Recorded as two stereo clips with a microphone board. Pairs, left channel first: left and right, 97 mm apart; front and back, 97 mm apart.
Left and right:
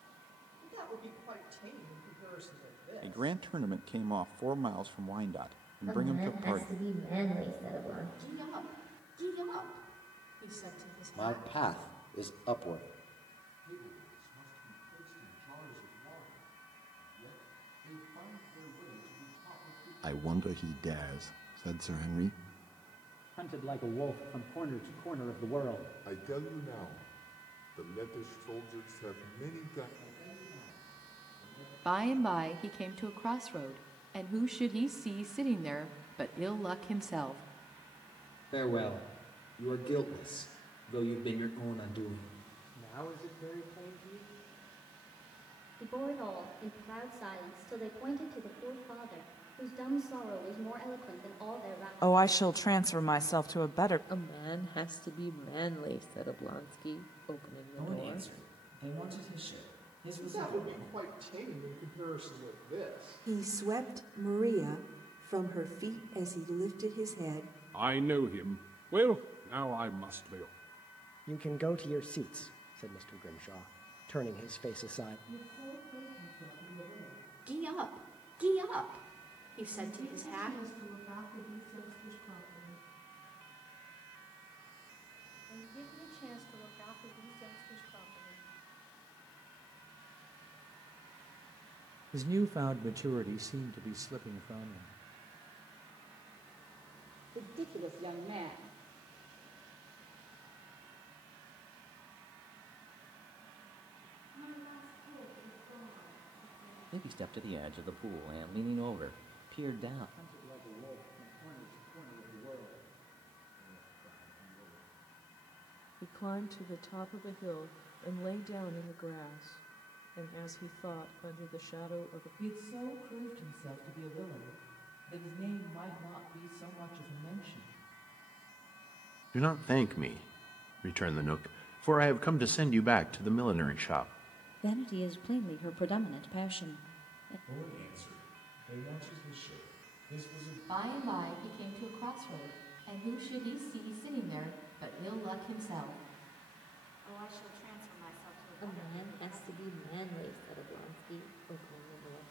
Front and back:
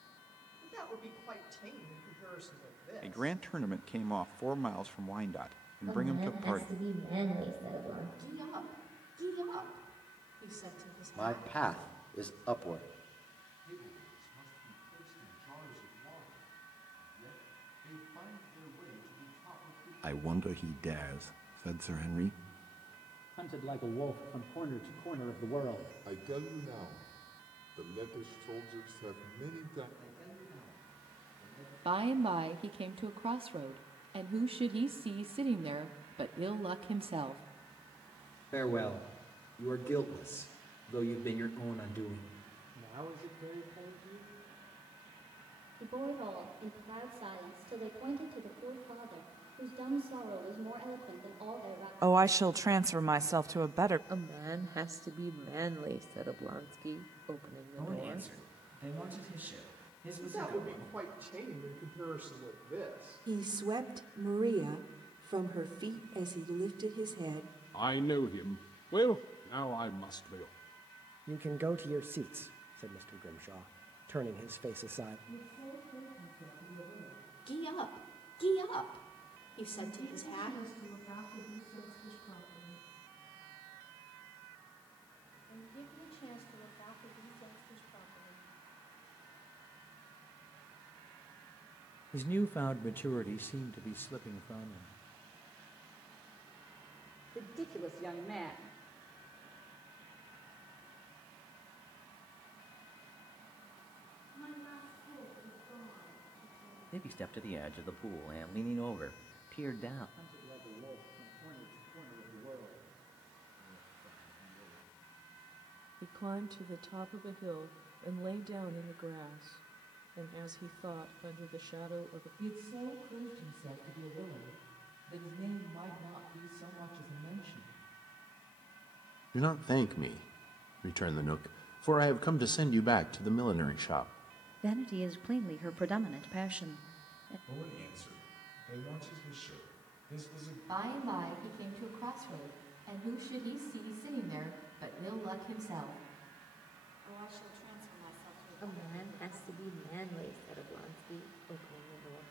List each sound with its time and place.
0.6 s a woman speaking: 90° right, 5 m
3.0 s a man speaking: 80° right, 0.5 m
5.9 s a woman speaking: 150° right, 4 m
8.2 s a woman speaking: 135° right, 10 m
11.2 s a man speaking: 75° left, 1.5 m
13.7 s a man speaking: 95° right, 8 m
20.0 s a man speaking: 120° right, 0.6 m
23.4 s a man speaking: 30° left, 1.6 m
26.1 s a man speaking: 150° left, 2.5 m
30.0 s a man speaking: 95° right, 10 m
31.9 s a woman speaking: 175° right, 1.1 m
38.5 s a man speaking: 55° left, 2.5 m
42.8 s a man speaking: 155° left, 2 m
45.8 s a woman speaking: 175° right, 3 m
52.0 s a woman speaking: 130° left, 0.6 m
54.1 s a woman speaking: 125° left, 1.1 m
57.8 s a man speaking: 110° right, 5.5 m
60.2 s a woman speaking: 110° right, 2.5 m
63.3 s a woman speaking: 140° right, 1.8 m
67.7 s a man speaking: 25° right, 0.6 m
71.3 s a man speaking: 155° left, 0.8 m
75.3 s a woman speaking: 50° right, 8 m
77.5 s a woman speaking: 15° right, 3 m
79.7 s a woman speaking: 35° right, 8.5 m
85.5 s a woman speaking: 5° right, 4 m
92.1 s a man speaking: 60° right, 0.9 m
97.3 s a woman speaking: 90° right, 1.9 m
104.3 s a woman speaking: 75° right, 7.5 m
106.9 s a man speaking: 70° right, 1.0 m
110.2 s a man speaking: 135° right, 9 m
116.0 s a woman speaking: 140° left, 1.0 m
122.4 s a woman speaking: 160° right, 5.5 m
129.3 s a man speaking: 20° left, 0.6 m
134.6 s a woman speaking: 100° left, 1.0 m
137.5 s a man speaking: 90° right, 5 m
140.7 s a woman speaking: 130° right, 6.5 m
147.1 s a woman speaking: 165° right, 7.5 m
148.6 s a woman speaking: 65° left, 1.8 m